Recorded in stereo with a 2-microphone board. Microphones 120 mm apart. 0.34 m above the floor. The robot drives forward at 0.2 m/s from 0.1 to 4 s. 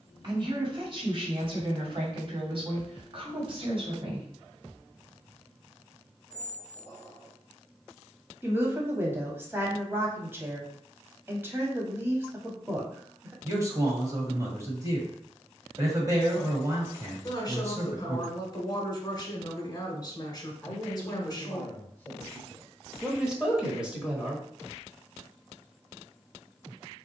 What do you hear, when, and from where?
0.2 s a woman speaking: 45° right (ahead or behind), 2 m; by 4.3 s 50° right (ahead or behind), 1.8 m
6.3 s a squeak: 35° right (ahead or behind), 2.5 m
8.4 s a woman speaking: 20° right (ahead or behind), 1.6 m
13.4 s a man speaking: 25° right (ahead or behind), 1.7 m
17.2 s a woman speaking: 35° left (ahead or behind), 1.4 m
20.6 s a man speaking: 15° left (ahead or behind), 1.0 m
23.0 s a man speaking: 10° right (ahead or behind), 1.0 m